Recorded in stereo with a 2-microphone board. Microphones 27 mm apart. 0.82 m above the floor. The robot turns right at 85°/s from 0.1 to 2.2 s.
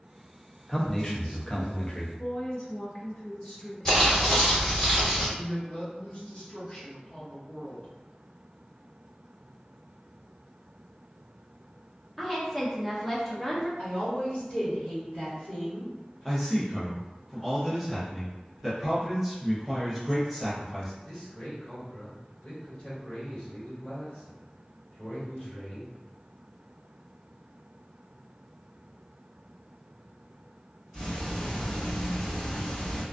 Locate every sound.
0.7 s a man speaking: straight ahead, 0.5 m; by 2.1 s 120° left, 0.5 m
2.2 s a woman speaking: 30° left (ahead or behind), 0.6 m
3.9 s crumpling: 20° left (ahead or behind), 1.4 m
5.3 s a woman speaking: 50° left (ahead or behind), 1.6 m
12.2 s a woman speaking: 10° left (ahead or behind), 0.6 m
13.8 s a woman speaking: 65° left (ahead or behind), 1.2 m
16.2 s a man speaking: centre (ahead or behind), 0.6 m
21.0 s a man speaking: 40° left (ahead or behind), 1.7 m
30.9 s ticking: 40° left (ahead or behind), 1.2 m